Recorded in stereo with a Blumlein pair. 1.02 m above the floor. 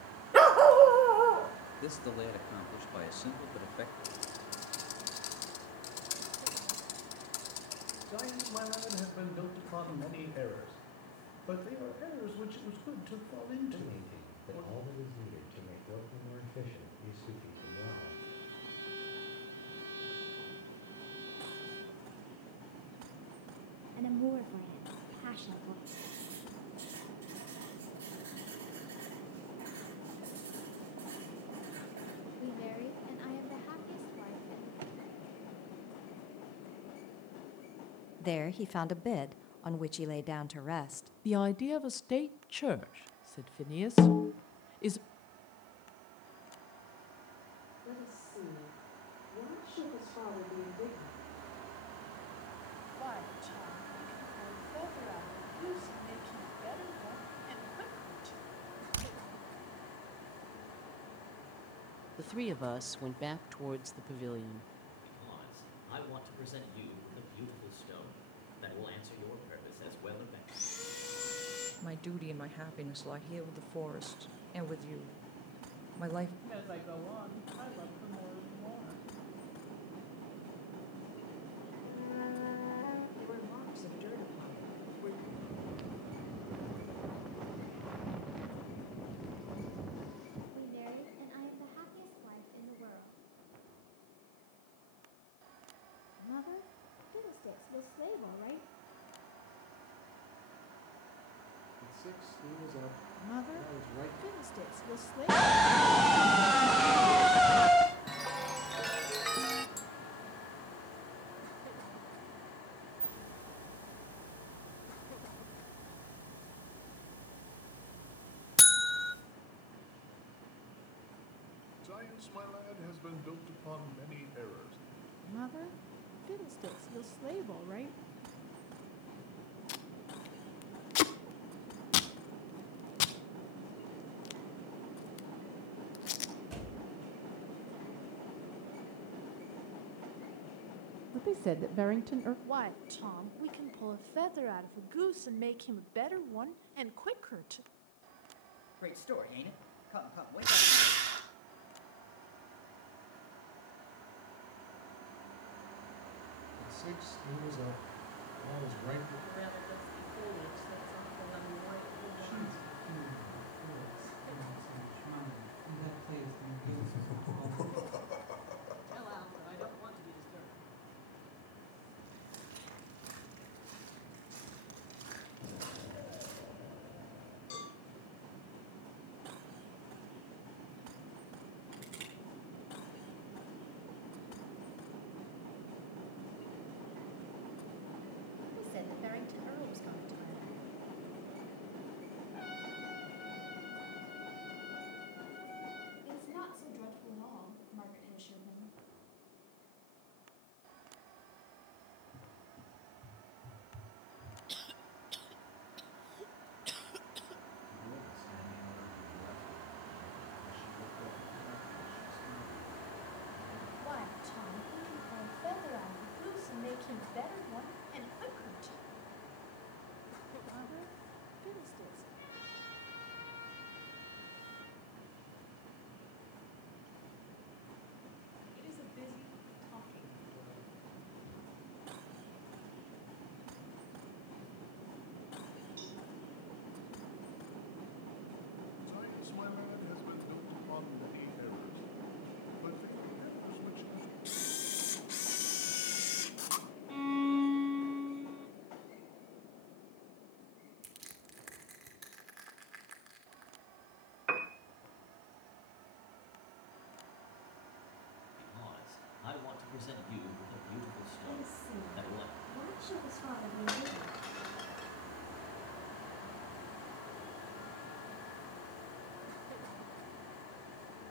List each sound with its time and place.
0.3 s a dog barking: 20° right, 1.4 m; by 1.5 s 45° right, 1.7 m
1.8 s a man speaking: 50° left, 1.4 m
4.0 s typing on a keyboard: 50° left, 2 m
8.1 s a man speaking: 40° left, 2.5 m
13.7 s a man speaking: 40° left, 3.5 m
17.6 s a violin: 70° right, 1.7 m
24.0 s a woman speaking: 55° right, 0.7 m
25.9 s writing: 60° right, 4.5 m
32.4 s a woman speaking: 45° left, 1.3 m
34.8 s a drawer: 65° right, 1.0 m
38.2 s a woman speaking: 25° left, 0.6 m
41.2 s a woman speaking: 25° left, 0.7 m
44.0 s a snare drum: 20° left, 0.5 m
47.9 s a woman speaking: 50° left, 3 m
53.0 s a woman speaking: 10° right, 4 m
58.9 s hammering: 65° right, 3.5 m
62.2 s a woman speaking: 5° right, 0.6 m
65.0 s a man speaking: 60° left, 3 m
70.5 s sawing: 20° left, 5 m
71.8 s a woman speaking: 5° right, 1.0 m
76.4 s a woman speaking: 20° right, 3 m
81.8 s a flute: 65° left, 0.8 m
83.2 s a woman speaking: 45° left, 3.5 m
85.2 s snoring: 15° right, 1.1 m
90.5 s a woman speaking: 65° right, 1.4 m
96.2 s a woman speaking: 65° left, 0.6 m
101.8 s a man speaking: 25° right, 2 m
103.2 s a woman speaking: 30° left, 1.3 m
105.3 s a scream: 5° right, 1.1 m
108.1 s a chime: 5° right, 0.8 m
109.8 s tapping: 5° left, 0.9 m
113.0 s a hiss: 70° right, 3 m
118.6 s a buzzer: 10° left, 0.6 m
121.8 s a man speaking: 5° right, 3 m
125.2 s a woman speaking: 25° right, 0.7 m
129.7 s tape being pulled: 45° left, 0.7 m
136.5 s a door slam: 15° right, 4 m
141.1 s a woman speaking: 40° right, 0.5 m
142.4 s a woman speaking: 60° right, 0.5 m
148.8 s a man speaking: 65° left, 1.4 m
150.4 s a drill: 50° right, 2.5 m
156.6 s a man speaking: 35° right, 6 m
159.2 s a woman speaking: 25° right, 7.5 m
162.2 s a woman speaking: 45° right, 5 m
166.6 s laughter: 55° left, 3.5 m
168.9 s a man speaking: 15° left, 9 m
172.0 s footsteps: 55° right, 3.5 m
175.4 s an explosion: 45° left, 2.5 m
177.5 s a cowbell: 55° left, 6 m
181.7 s crushing: 35° right, 7.5 m
188.4 s a woman speaking: 50° right, 4 m
192.3 s a trumpet: 10° left, 8.5 m
196.1 s a woman speaking: 45° left, 6.5 m
202.1 s a cupboard door: 5° right, 8 m
204.5 s a cough: 10° right, 1.0 m
207.7 s a man speaking: 30° right, 7.5 m
213.8 s a woman speaking: 20° left, 5.5 m
220.4 s a woman speaking: 40° right, 2.5 m
222.2 s a trumpet: 70° left, 5 m
228.6 s a woman speaking: 25° left, 6 m
231.2 s footsteps: 65° left, 9.5 m
235.8 s a cowbell: 65° right, 4.5 m
238.9 s a man speaking: 65° left, 1.3 m
244.2 s a camera shutter: 55° left, 0.7 m
246.9 s a violin: 5° right, 2.5 m
250.8 s crushing: 15° right, 3 m
254.3 s a piano: 30° right, 1.9 m
258.4 s a man speaking: 40° left, 6.5 m
261.2 s a woman speaking: 30° right, 7 m
263.7 s breaking glass: 30° left, 4.5 m